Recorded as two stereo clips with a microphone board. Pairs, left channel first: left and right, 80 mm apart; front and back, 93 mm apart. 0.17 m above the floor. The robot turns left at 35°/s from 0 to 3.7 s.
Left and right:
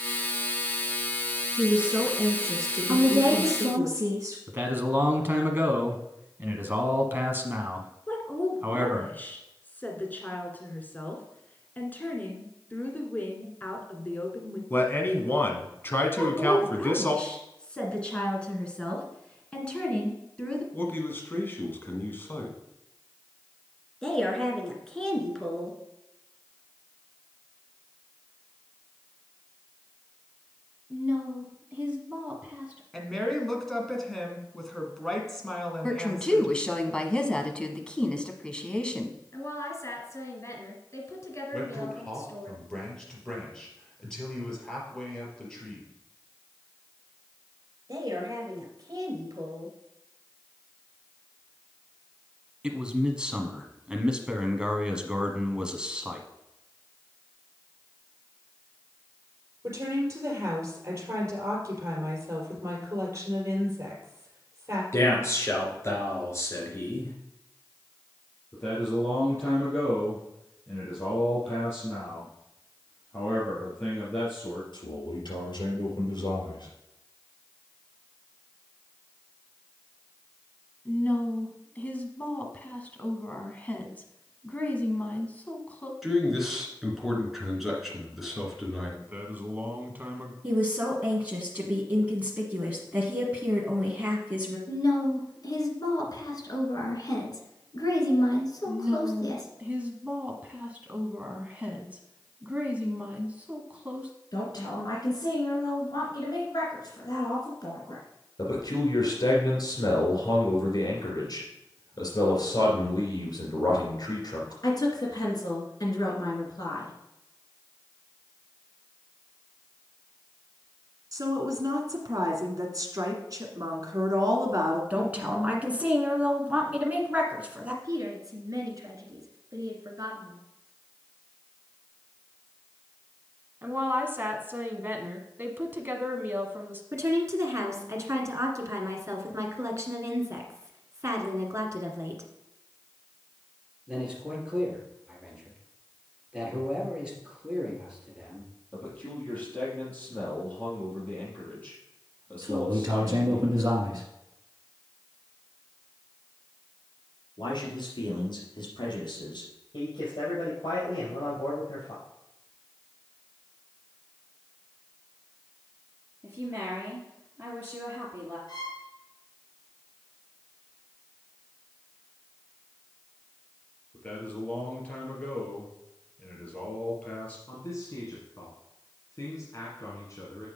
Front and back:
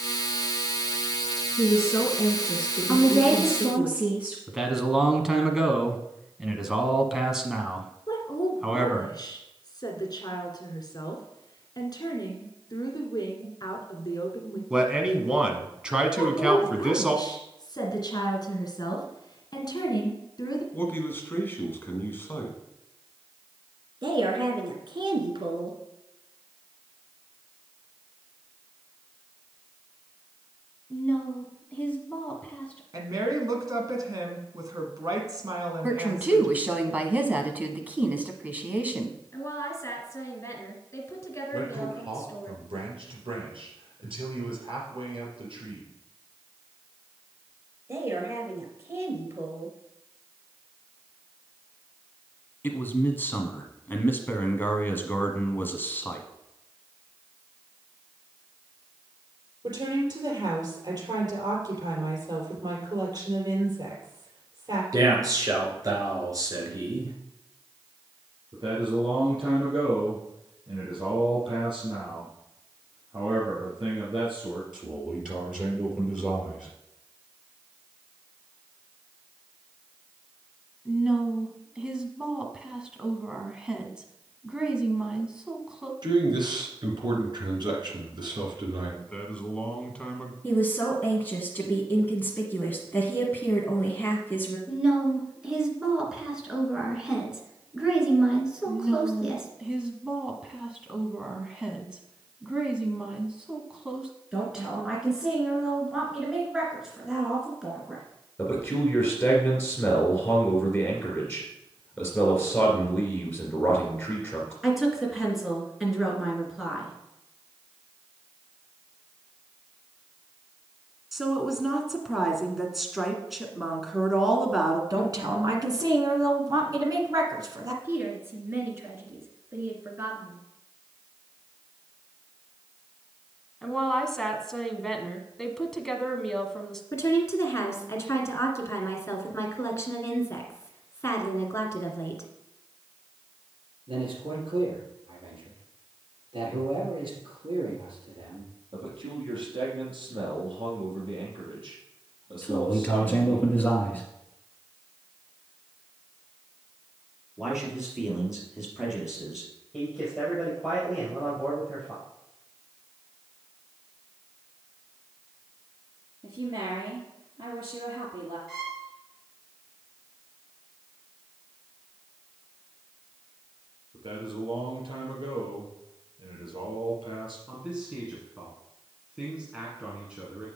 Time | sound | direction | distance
1.6 | a woman speaking | 20° right | 1.3 m
2.9 | a woman speaking | 85° right | 1.6 m
4.5 | a man speaking | 105° right | 1.1 m
8.1 | a woman speaking | 25° left | 1.8 m
14.7 | a man speaking | 110° left | 1.3 m
16.2 | a woman speaking | 20° left | 2 m
20.7 | a man speaking | 50° left | 1.7 m
24.0 | a woman speaking | 170° left | 2.0 m
30.9 | a woman speaking | 55° right | 1.2 m
32.9 | a woman speaking | 175° left | 1.9 m
35.8 | a woman speaking | 145° left | 1.0 m
39.3 | a woman speaking | 55° left | 2.5 m
41.5 | a man speaking | 170° left | 4 m
47.9 | a woman speaking | 125° right | 3 m
52.6 | a man speaking | 25° right | 1.1 m
59.6 | a woman speaking | 140° right | 3.5 m
64.9 | a man speaking | 140° left | 3 m
68.5 | a man speaking | 150° left | 3.5 m
74.7 | a man speaking | 95° left | 4 m
80.8 | a woman speaking | 115° left | 1.2 m
86.0 | a man speaking | 175° right | 2.5 m
89.0 | a man speaking | 60° right | 1.6 m
90.4 | a woman speaking | 45° right | 1.4 m
94.7 | a woman speaking | 100° left | 2.5 m
98.7 | a woman speaking | 115° right | 1.1 m
104.3 | a woman speaking | 100° left | 2.5 m
108.4 | a man speaking | 80° left | 3 m
114.6 | a woman speaking | 95° left | 3 m
121.1 | a woman speaking | 90° right | 1.8 m
124.9 | a woman speaking | 155° right | 1.6 m
127.8 | a woman speaking | 120° right | 2 m
133.6 | a woman speaking | 80° right | 1.1 m
136.9 | a woman speaking | 50° right | 1.7 m
143.9 | a man speaking | 165° right | 3.5 m
148.7 | a man speaking | 160° left | 4.5 m
152.4 | a man speaking | 70° right | 1.5 m
157.4 | a man speaking | 95° left | 3.5 m
159.7 | a man speaking | 90° left | 4 m
166.2 | a woman speaking | 150° right | 3.5 m
168.5 | a violin | 90° left | 3 m
173.9 | a man speaking | 160° left | 3.5 m
177.5 | a man speaking | 105° left | 2 m